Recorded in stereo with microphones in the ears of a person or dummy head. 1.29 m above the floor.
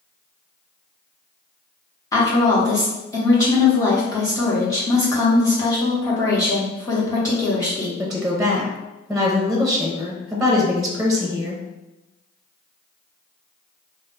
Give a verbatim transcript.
After all, this enrichment of life by storage must come the special preparation for the particular speed. But to go back, when I was a little shaper, about as big as Percy here,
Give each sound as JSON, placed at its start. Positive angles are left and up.
{"t": 2.1, "sound": "a woman speaking", "side_deg": 20, "distance_m": 1.1}
{"t": 8.0, "sound": "a woman speaking", "side_deg": -5, "distance_m": 0.5}